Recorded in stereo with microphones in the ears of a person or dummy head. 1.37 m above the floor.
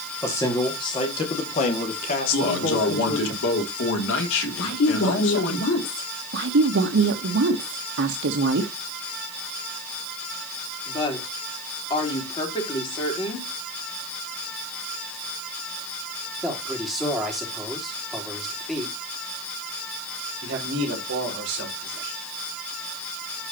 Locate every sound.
0.2 s a man speaking: 20° left (ahead or behind), 2 m; by 3.3 s 65° left (ahead or behind), 3 m
2.3 s a man speaking: 75° left (ahead or behind), 3 m
4.6 s a woman speaking: 85° left, 5.5 m
6.3 s a woman speaking: 60° right (ahead or behind), 1.1 m
10.8 s a woman speaking: 30° left (ahead or behind), 3.5 m
16.4 s a man speaking: 5° left (ahead or behind), 4 m
20.4 s a man speaking: 55° right (ahead or behind), 4 m